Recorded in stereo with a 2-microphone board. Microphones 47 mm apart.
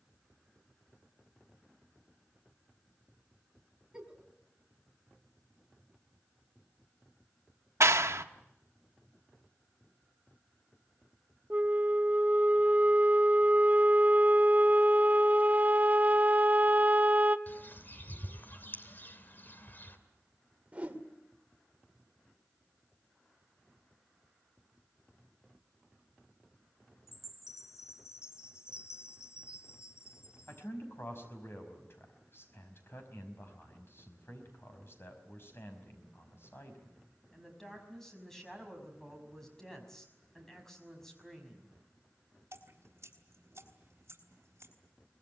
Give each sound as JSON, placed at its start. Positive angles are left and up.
{"t": 3.9, "sound": "a giggle", "side_deg": -15, "distance_m": 3.5}
{"t": 7.8, "sound": "a clap", "side_deg": -75, "distance_m": 1.1}
{"t": 11.5, "sound": "a flute", "side_deg": -35, "distance_m": 1.0}
{"t": 17.5, "sound": "a bird", "side_deg": 45, "distance_m": 2.0}
{"t": 20.7, "sound": "a whoosh", "side_deg": -30, "distance_m": 2.5}
{"t": 27.1, "sound": "a chime", "side_deg": 80, "distance_m": 1.3}
{"t": 30.5, "sound": "a man speaking", "side_deg": 55, "distance_m": 5.0}
{"t": 37.3, "sound": "a woman speaking", "side_deg": 10, "distance_m": 5.5}
{"t": 42.5, "sound": "dripping", "side_deg": -60, "distance_m": 3.5}